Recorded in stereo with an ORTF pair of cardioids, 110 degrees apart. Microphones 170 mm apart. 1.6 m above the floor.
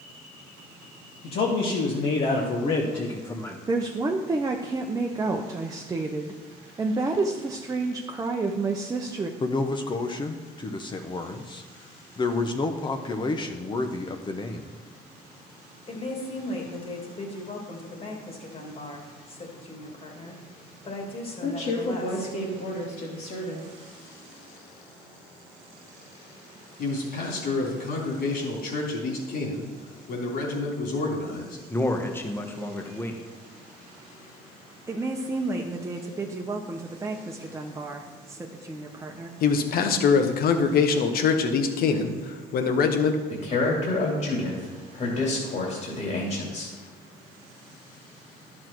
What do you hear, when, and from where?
1.2 s a man speaking: 65° left, 2 m; by 3.6 s 10° left, 1.1 m
3.7 s a woman speaking: 20° right, 0.8 m
9.4 s a man speaking: 30° left, 0.8 m
15.9 s a woman speaking: 35° left, 2.5 m
21.4 s a woman speaking: 60° left, 2.5 m
26.8 s a man speaking: 65° left, 3.5 m
31.7 s a man speaking: 15° left, 1.2 m
34.9 s a woman speaking: 15° right, 1.0 m
39.4 s a man speaking: 65° left, 1.2 m
43.3 s a man speaking: 50° left, 3 m